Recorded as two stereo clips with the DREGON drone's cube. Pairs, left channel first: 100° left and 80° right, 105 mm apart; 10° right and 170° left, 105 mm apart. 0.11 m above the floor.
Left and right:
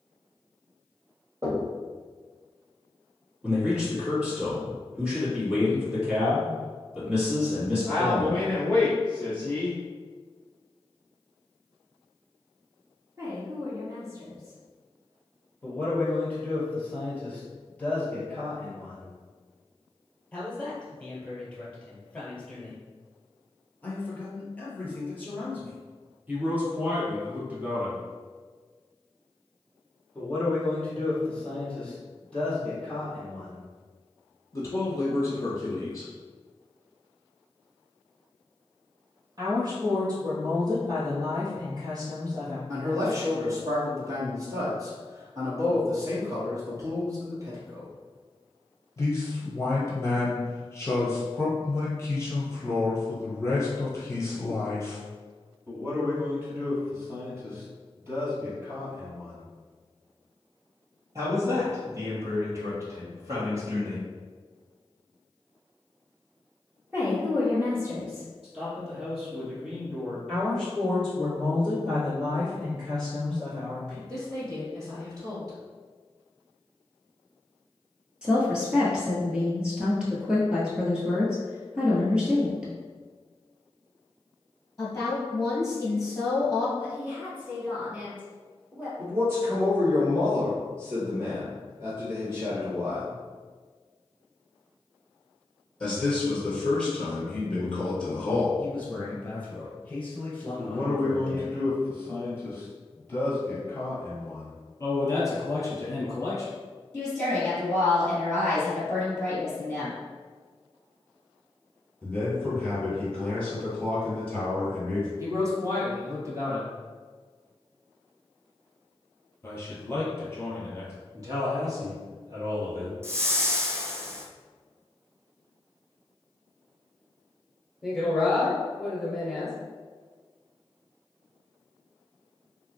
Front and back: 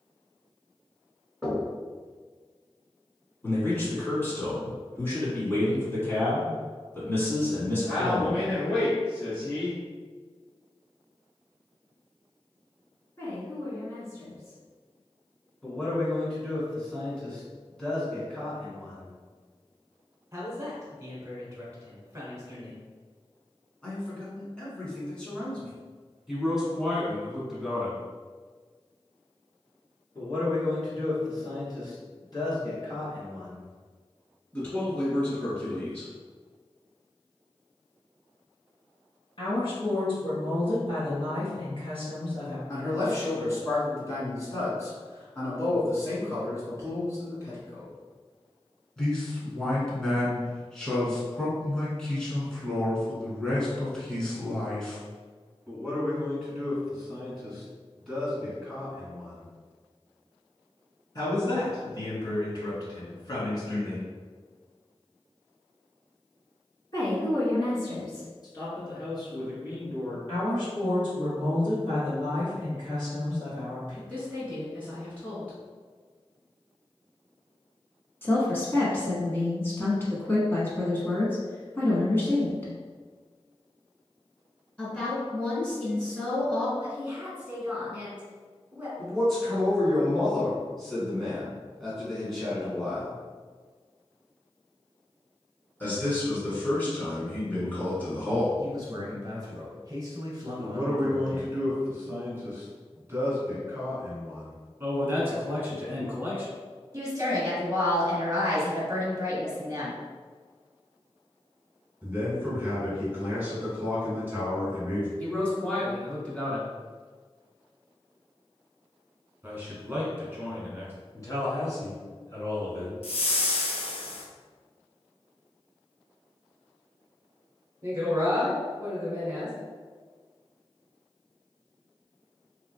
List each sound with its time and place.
1.4 s knocking: 90° right, 1.5 m
3.4 s a man speaking: 15° right, 1.7 m
7.8 s a man speaking: 40° left, 1.7 m
13.2 s a woman speaking: 50° right, 1.6 m
15.6 s a man speaking: 60° left, 1.4 m
20.3 s a man speaking: 165° left, 1.2 m
23.8 s a man speaking: 55° left, 1.2 m
26.3 s a man speaking: 115° right, 1.1 m
30.1 s a man speaking: 25° left, 1.7 m
34.5 s a man speaking: 55° left, 1.9 m
39.4 s a woman speaking: 35° right, 1.8 m
42.7 s a man speaking: 50° right, 1.5 m
49.0 s a man speaking: 65° left, 1.2 m
55.7 s a man speaking: 100° right, 1.9 m
61.1 s a man speaking: 35° right, 1.8 m
66.9 s a woman speaking: 25° right, 1.6 m
68.4 s a man speaking: 5° left, 2.0 m
70.3 s a woman speaking: 10° left, 1.8 m
74.1 s a woman speaking: 85° right, 1.8 m
78.2 s a woman speaking: 15° right, 1.1 m
84.8 s a woman speaking: 60° left, 1.4 m
86.8 s a woman speaking: 130° right, 1.6 m
89.0 s a man speaking: 95° right, 1.4 m
95.8 s a man speaking: 35° left, 1.5 m
98.6 s a man speaking: 160° left, 1.4 m
100.6 s a man speaking: 135° left, 1.1 m
104.8 s a man speaking: 120° left, 1.3 m
106.9 s a woman speaking: straight behind, 1.8 m
112.0 s a man speaking: 140° left, 1.5 m
115.2 s a man speaking: 80° right, 1.2 m
119.4 s a man speaking: 125° left, 1.2 m
121.1 s a man speaking: 50° right, 1.5 m
123.0 s a whoosh: 15° right, 0.6 m
127.8 s a woman speaking: 175° right, 1.2 m